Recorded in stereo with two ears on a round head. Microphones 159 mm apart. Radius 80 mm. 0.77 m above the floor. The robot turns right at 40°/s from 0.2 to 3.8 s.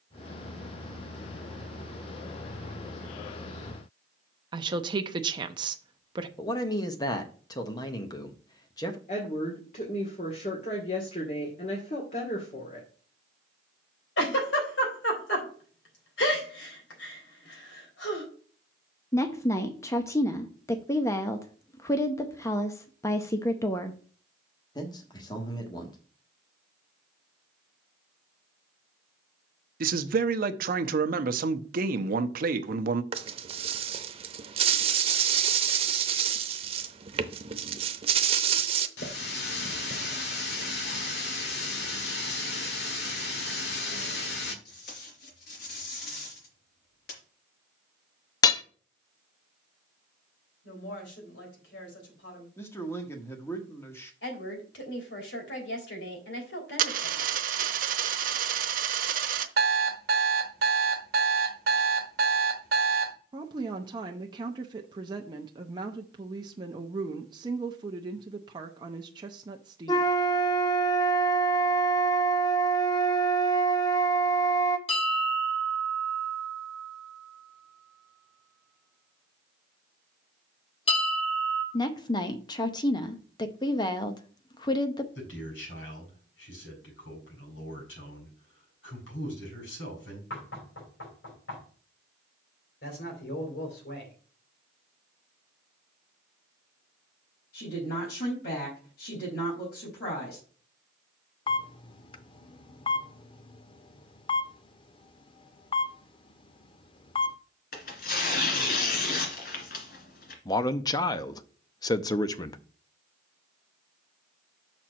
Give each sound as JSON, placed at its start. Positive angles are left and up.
{"t": 4.5, "sound": "a woman speaking", "side_deg": -30, "distance_m": 0.7}
{"t": 6.4, "sound": "a man speaking", "side_deg": 25, "distance_m": 1.0}
{"t": 9.1, "sound": "a woman speaking", "side_deg": 45, "distance_m": 1.9}
{"t": 14.2, "sound": "a giggle", "side_deg": 80, "distance_m": 3.5}
{"t": 19.1, "sound": "a woman speaking", "side_deg": 20, "distance_m": 0.6}
{"t": 24.8, "sound": "a man speaking", "side_deg": 25, "distance_m": 1.3}
{"t": 29.8, "sound": "a man speaking", "side_deg": -55, "distance_m": 0.8}
{"t": 33.1, "sound": "a rattle", "side_deg": -35, "distance_m": 0.7}
{"t": 39.0, "sound": "a running tap", "side_deg": 75, "distance_m": 1.5}
{"t": 44.6, "sound": "tape being pulled", "side_deg": 65, "distance_m": 4.0}
{"t": 48.4, "sound": "hammering", "side_deg": 25, "distance_m": 0.6}
{"t": 50.6, "sound": "a woman speaking", "side_deg": 80, "distance_m": 4.0}
{"t": 52.6, "sound": "a man speaking", "side_deg": 15, "distance_m": 1.4}
{"t": 54.2, "sound": "a woman speaking", "side_deg": 75, "distance_m": 3.5}
{"t": 56.8, "sound": "a dropped coin", "side_deg": -55, "distance_m": 0.9}
{"t": 59.6, "sound": "an alarm clock", "side_deg": -65, "distance_m": 1.3}
{"t": 63.3, "sound": "a woman speaking", "side_deg": -25, "distance_m": 0.7}
{"t": 69.9, "sound": "a flute", "side_deg": 25, "distance_m": 0.8}
{"t": 74.9, "sound": "a bell", "side_deg": 35, "distance_m": 1.8}
{"t": 81.7, "sound": "a woman speaking", "side_deg": 25, "distance_m": 0.8}
{"t": 85.2, "sound": "a man speaking", "side_deg": 80, "distance_m": 5.0}
{"t": 90.3, "sound": "knocking", "side_deg": 80, "distance_m": 4.0}
{"t": 92.8, "sound": "a man speaking", "side_deg": 65, "distance_m": 3.0}
{"t": 97.5, "sound": "a woman speaking", "side_deg": 65, "distance_m": 4.0}
{"t": 101.5, "sound": "a camera shutter", "side_deg": 30, "distance_m": 0.5}
{"t": 107.7, "sound": "tearing paper", "side_deg": 60, "distance_m": 1.7}
{"t": 110.5, "sound": "a man speaking", "side_deg": 25, "distance_m": 0.5}